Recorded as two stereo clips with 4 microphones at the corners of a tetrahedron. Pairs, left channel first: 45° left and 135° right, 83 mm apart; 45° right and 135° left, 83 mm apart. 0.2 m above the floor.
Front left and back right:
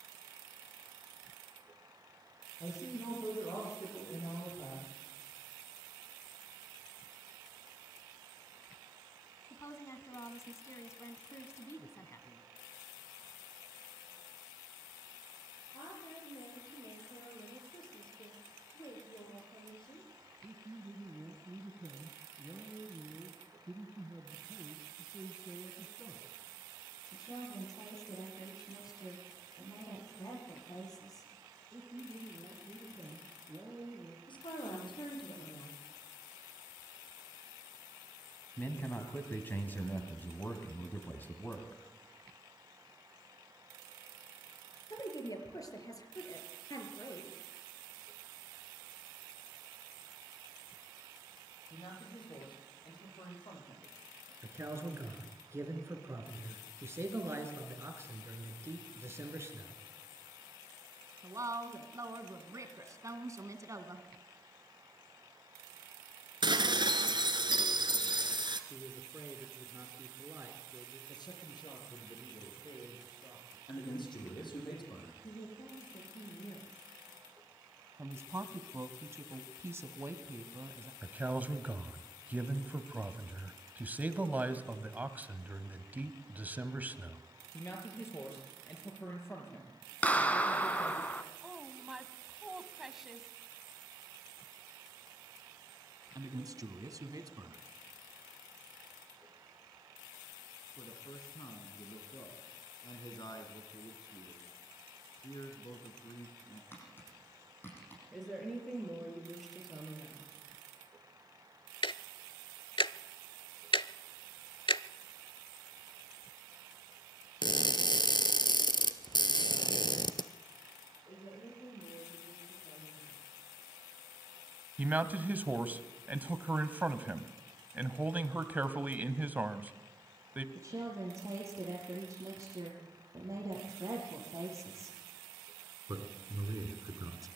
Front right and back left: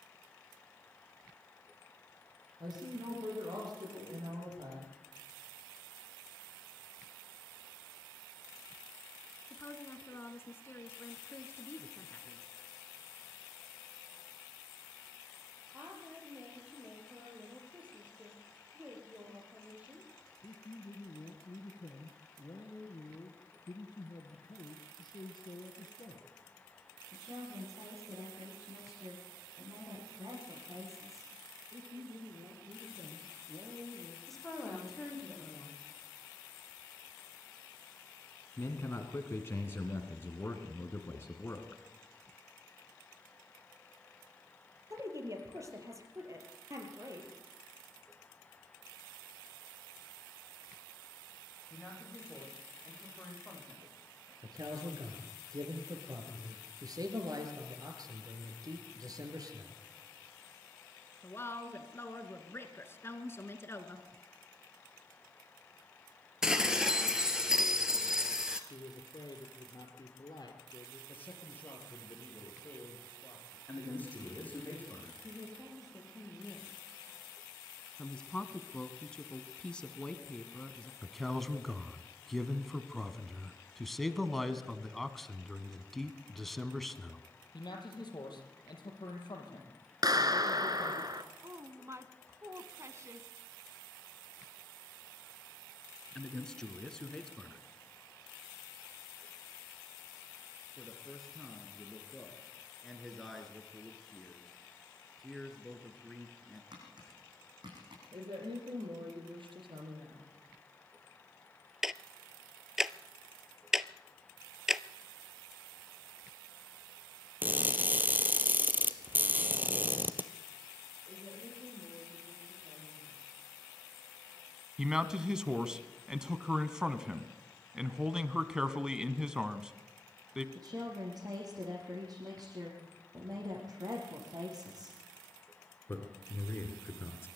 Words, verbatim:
I see no further obstacle in our path. Supposing after all this mysterious rent proves to be the trunk outlet. I'll have Mary to make her a little Christmas gift with your permission. If you didn't want me to come, why in the world didn't you have the courage to say so at the start? The children tasted after each mixture, and they had dreadful faces. If you didn't want me to come, why in the world... Miss Carlyle turned to everyone. Men cannot quickly change their methods of working or their place of work. Let me give you a push that has hurt it. I'm afraid. Do not be forward and prefer in front of him. The cows were gone, given for provender, to save the lives of the oxen during the deep December snow. The walls and floors were brick or stone cemented over. He was afraid it would not be polite, but second shot from the needle failed to stop. And the gun stewardess who takes one. He will pause for ten minutes. From his pocketbook, he took a piece of white paper. The cows were gone, given for provender, to save the lives of the oxen during the deep December snow. He mounted his horse and took her in front of him. Oh, my poor precious. And against Julius, who hates Bernard. For the first time, he looked up, and his eyes were full of tears. Tears both of grief and... Is there anything more you wish to tell me now? He mounted his horse and took her in front of him, and holding her carefully in his arms, they... The children tasted after each mixture, but made up dreadful faces. But Maria could not.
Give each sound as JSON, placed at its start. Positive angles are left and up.
{"t": 2.6, "sound": "a man speaking", "azimuth_deg": 105, "distance_m": 7.5}
{"t": 9.5, "sound": "a woman speaking", "azimuth_deg": 5, "distance_m": 1.7}
{"t": 15.7, "sound": "a woman speaking", "azimuth_deg": 65, "distance_m": 6.0}
{"t": 20.4, "sound": "a man speaking", "azimuth_deg": -55, "distance_m": 2.5}
{"t": 27.1, "sound": "a woman speaking", "azimuth_deg": 85, "distance_m": 9.5}
{"t": 31.7, "sound": "a man speaking", "azimuth_deg": 150, "distance_m": 4.0}
{"t": 34.3, "sound": "a woman speaking", "azimuth_deg": 45, "distance_m": 7.5}
{"t": 38.6, "sound": "a man speaking", "azimuth_deg": -5, "distance_m": 1.9}
{"t": 44.9, "sound": "a woman speaking", "azimuth_deg": 85, "distance_m": 4.5}
{"t": 51.7, "sound": "a man speaking", "azimuth_deg": 35, "distance_m": 8.0}
{"t": 54.4, "sound": "a man speaking", "azimuth_deg": 170, "distance_m": 4.0}
{"t": 61.2, "sound": "a woman speaking", "azimuth_deg": -100, "distance_m": 2.5}
{"t": 66.4, "sound": "dishes clattering", "azimuth_deg": -145, "distance_m": 1.8}
{"t": 68.7, "sound": "a man speaking", "azimuth_deg": -70, "distance_m": 3.0}
{"t": 71.1, "sound": "a man speaking", "azimuth_deg": 20, "distance_m": 5.0}
{"t": 73.7, "sound": "a man speaking", "azimuth_deg": 25, "distance_m": 7.5}
{"t": 75.2, "sound": "a woman speaking", "azimuth_deg": 50, "distance_m": 4.5}
{"t": 78.0, "sound": "a woman speaking", "azimuth_deg": -115, "distance_m": 1.2}
{"t": 81.0, "sound": "a man speaking", "azimuth_deg": -130, "distance_m": 1.2}
{"t": 87.5, "sound": "a man speaking", "azimuth_deg": -15, "distance_m": 5.0}
{"t": 90.0, "sound": "a clap", "azimuth_deg": 115, "distance_m": 1.4}
{"t": 91.4, "sound": "a woman speaking", "azimuth_deg": 145, "distance_m": 1.2}
{"t": 96.2, "sound": "a man speaking", "azimuth_deg": -125, "distance_m": 1.8}
{"t": 100.8, "sound": "a man speaking", "azimuth_deg": 45, "distance_m": 2.5}
{"t": 106.7, "sound": "tapping", "azimuth_deg": 110, "distance_m": 8.0}
{"t": 108.1, "sound": "a woman speaking", "azimuth_deg": 135, "distance_m": 6.0}
{"t": 111.8, "sound": "ticking", "azimuth_deg": 50, "distance_m": 0.6}
{"t": 117.4, "sound": "crushing", "azimuth_deg": 65, "distance_m": 1.1}
{"t": 121.0, "sound": "a woman speaking", "azimuth_deg": 65, "distance_m": 7.0}
{"t": 124.8, "sound": "a man speaking", "azimuth_deg": -160, "distance_m": 1.0}
{"t": 130.6, "sound": "a woman speaking", "azimuth_deg": 175, "distance_m": 5.0}
{"t": 135.9, "sound": "a man speaking", "azimuth_deg": -100, "distance_m": 3.0}